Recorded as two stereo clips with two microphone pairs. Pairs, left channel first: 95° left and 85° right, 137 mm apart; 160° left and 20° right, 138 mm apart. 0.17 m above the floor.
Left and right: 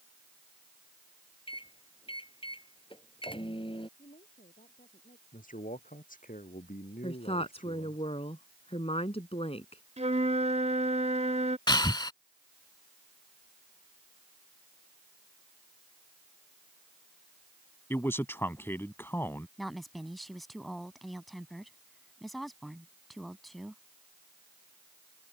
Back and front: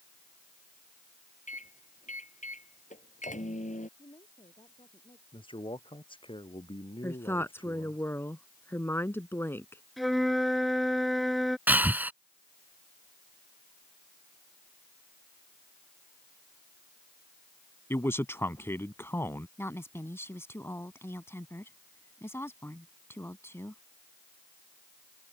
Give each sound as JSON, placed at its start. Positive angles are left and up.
{"t": 1.5, "sound": "a microwave", "azimuth_deg": 145}
{"t": 4.0, "sound": "a woman speaking", "azimuth_deg": 110}
{"t": 5.3, "sound": "a man speaking", "azimuth_deg": 105}
{"t": 7.0, "sound": "a woman speaking", "azimuth_deg": 90}
{"t": 10.0, "sound": "a flute", "azimuth_deg": -110}
{"t": 11.7, "sound": "breathing", "azimuth_deg": 50}
{"t": 17.9, "sound": "a man speaking", "azimuth_deg": 125}
{"t": 19.6, "sound": "a woman speaking", "azimuth_deg": 180}